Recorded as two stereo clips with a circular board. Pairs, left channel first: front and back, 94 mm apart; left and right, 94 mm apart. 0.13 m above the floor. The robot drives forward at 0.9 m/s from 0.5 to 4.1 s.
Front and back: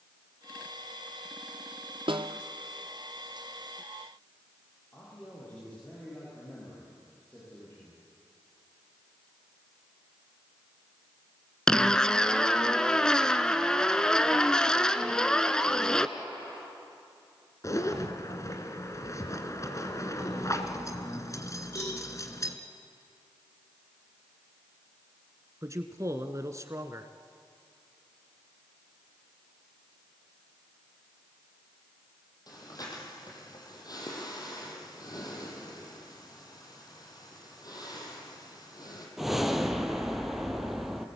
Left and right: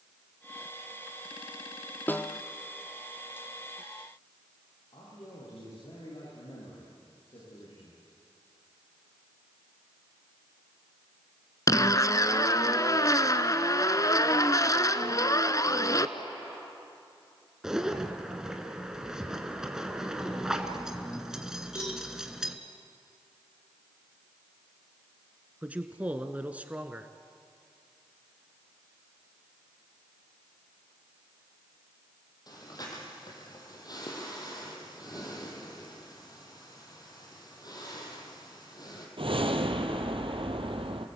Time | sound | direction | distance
2.1 | a snare drum | 160° left | 1.2 m
4.9 | a man speaking | 70° left | 10 m
11.7 | a zipper | 80° left | 0.9 m
17.6 | a zipper | 10° right | 1.8 m
21.8 | a cowbell | 40° left | 10 m
25.6 | a man speaking | 155° right | 1.5 m
32.5 | breathing | 45° left | 5 m
39.2 | a whoosh | 90° right | 2.0 m